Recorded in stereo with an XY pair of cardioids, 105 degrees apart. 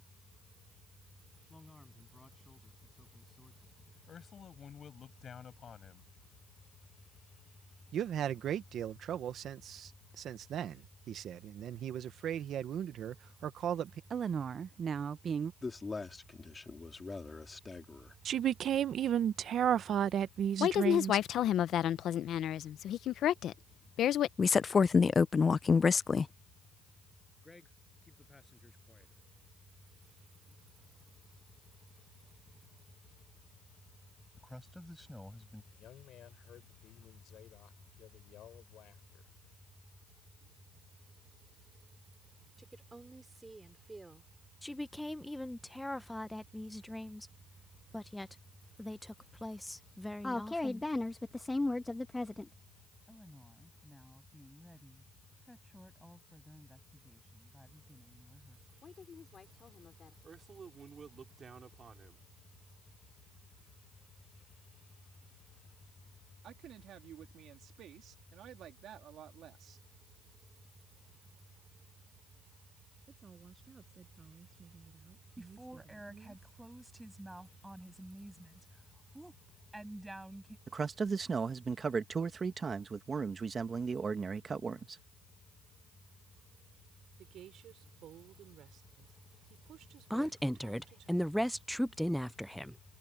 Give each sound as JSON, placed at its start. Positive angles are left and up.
{"t": 1.5, "sound": "a man speaking", "azimuth_deg": 15}
{"t": 4.1, "sound": "a man speaking", "azimuth_deg": 45}
{"t": 7.9, "sound": "a man speaking", "azimuth_deg": -65}
{"t": 14.1, "sound": "a woman speaking", "azimuth_deg": -45}
{"t": 15.6, "sound": "a man speaking", "azimuth_deg": 20}
{"t": 18.2, "sound": "a woman speaking", "azimuth_deg": -60}
{"t": 20.6, "sound": "a woman speaking", "azimuth_deg": 65}
{"t": 24.4, "sound": "a woman speaking", "azimuth_deg": 35}
{"t": 27.4, "sound": "a man speaking", "azimuth_deg": 15}
{"t": 34.4, "sound": "a man speaking", "azimuth_deg": 5}
{"t": 35.7, "sound": "a man speaking", "azimuth_deg": 70}
{"t": 42.6, "sound": "a woman speaking", "azimuth_deg": -20}
{"t": 44.6, "sound": "a woman speaking", "azimuth_deg": 5}
{"t": 50.2, "sound": "a woman speaking", "azimuth_deg": 10}
{"t": 53.1, "sound": "a woman speaking", "azimuth_deg": 5}
{"t": 58.8, "sound": "a woman speaking", "azimuth_deg": 35}
{"t": 60.2, "sound": "a man speaking", "azimuth_deg": -40}
{"t": 66.4, "sound": "a woman speaking", "azimuth_deg": -70}
{"t": 73.1, "sound": "a woman speaking", "azimuth_deg": -35}
{"t": 75.4, "sound": "a woman speaking", "azimuth_deg": -10}
{"t": 80.7, "sound": "a man speaking", "azimuth_deg": -35}
{"t": 87.2, "sound": "a woman speaking", "azimuth_deg": -70}
{"t": 90.1, "sound": "a woman speaking", "azimuth_deg": 0}